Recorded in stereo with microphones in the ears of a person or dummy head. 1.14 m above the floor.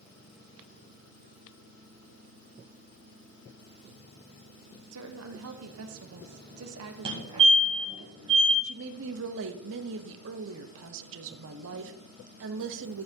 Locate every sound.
4.9 s a woman speaking: 70° right (ahead or behind), 1.0 m
7.0 s a fire alarm: 20° right (ahead or behind), 2.5 m
8.6 s a woman speaking: 70° right (ahead or behind), 1.0 m